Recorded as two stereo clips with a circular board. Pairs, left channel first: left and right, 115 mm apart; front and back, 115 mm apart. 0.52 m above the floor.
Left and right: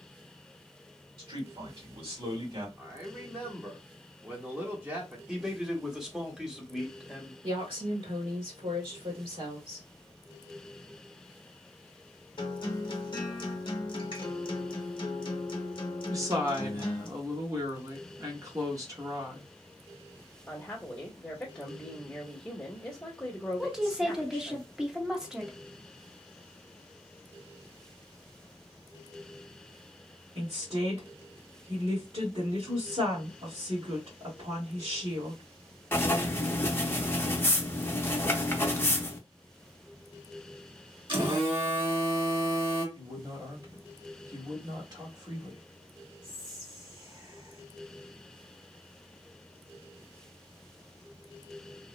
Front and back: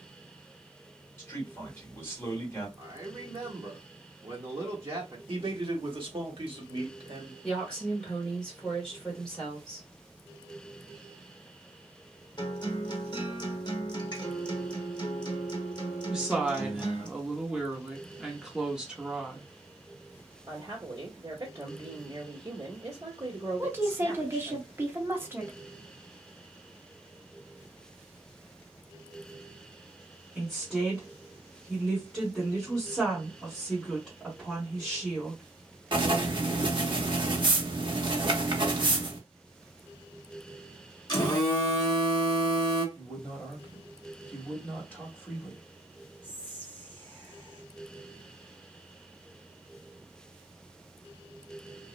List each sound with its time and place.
1.2 s a man speaking: 65° right, 1.8 m
2.8 s a man speaking: 150° right, 0.9 m
5.3 s a man speaking: 170° right, 1.0 m
7.4 s a woman speaking: 85° right, 1.9 m
12.4 s a guitar: 50° left, 0.8 m
16.1 s a woman speaking: 100° right, 0.7 m
20.5 s a woman speaking: 165° left, 1.1 m
23.6 s a woman speaking: 160° right, 0.7 m
30.4 s a woman speaking: 85° right, 1.4 m
35.9 s writing: 155° left, 0.6 m
41.1 s a phone buzzing: 50° right, 1.1 m
43.0 s a man speaking: 65° right, 1.6 m
46.2 s whispering: 70° right, 1.9 m